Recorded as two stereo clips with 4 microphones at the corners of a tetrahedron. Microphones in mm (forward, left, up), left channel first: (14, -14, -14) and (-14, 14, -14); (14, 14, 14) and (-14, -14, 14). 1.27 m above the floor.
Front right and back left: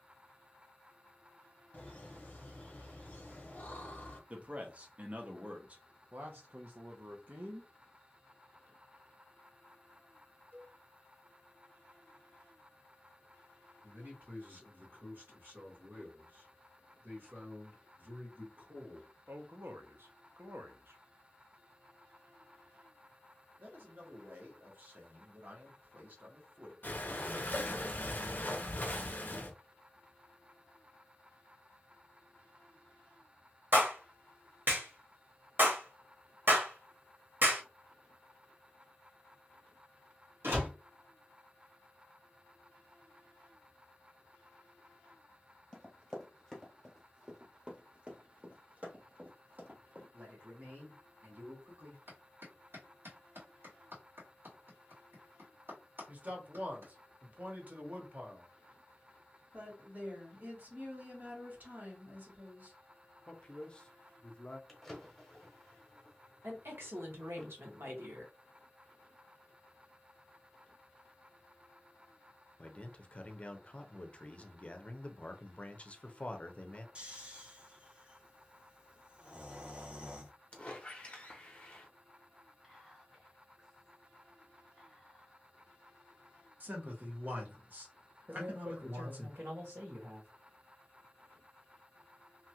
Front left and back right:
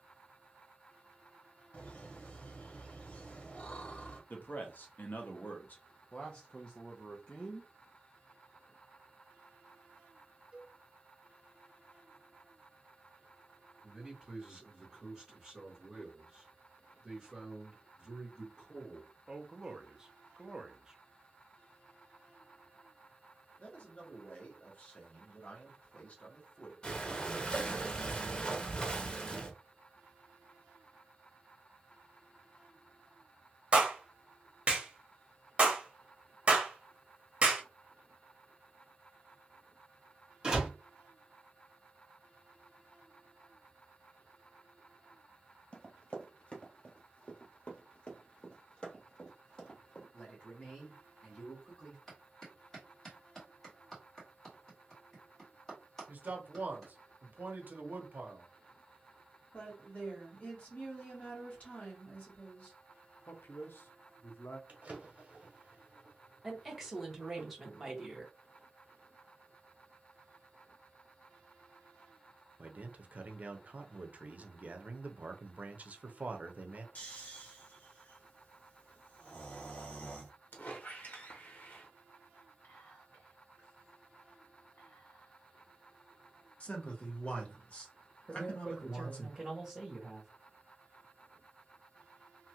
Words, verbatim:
The press, in other words. Last comes the lover of game. In many places of the coast of South Wales, they found very good coal. Oh, glorious, glorious. That is another way of saying that I am placed on the foot. Let it remain, and you will quickly... He stopped once and pointed to the woodpile. But there, it's merely a matter of time, I suppose. Populous, with luck. An excellent arrangement, my dear. By dint of cutting down cottonwood trees and gathering the bark and branches for fodder, they met... Sympathy widens. Economic return. I can almost say you have.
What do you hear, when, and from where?
1.7 s laughter: straight ahead, 0.8 m
4.3 s a man speaking: 85° left, 0.7 m
6.1 s a man speaking: 105° left, 0.6 m
10.5 s a cowbell: 160° left, 1.3 m
13.8 s a man speaking: 135° left, 1.7 m
19.3 s a man speaking: 150° left, 0.7 m
23.6 s a man speaking: 100° left, 1.2 m
26.8 s breathing: 15° right, 0.6 m
33.7 s a clap: 165° left, 1.2 m
40.4 s a door slam: 150° left, 1.7 m
45.7 s running footsteps: 15° left, 1.5 m; by 50.0 s 110° left, 2 m
50.1 s a man speaking: 100° left, 1.1 m
52.1 s a clap: 120° left, 2.0 m
56.1 s a man speaking: 175° right, 0.9 m
59.5 s a woman speaking: 95° left, 1.9 m
63.3 s a man speaking: 25° left, 0.7 m
64.7 s a drawer: 130° right, 1.2 m
66.4 s a woman speaking: 140° left, 1.3 m
72.6 s a man speaking: 95° right, 0.5 m
77.0 s snoring: 85° left, 0.9 m
80.5 s a squeak: 15° left, 0.8 m
82.6 s whispering: 55° left, 1.0 m
86.6 s a man speaking: 100° left, 1.1 m
88.3 s a man speaking: 150° left, 1.4 m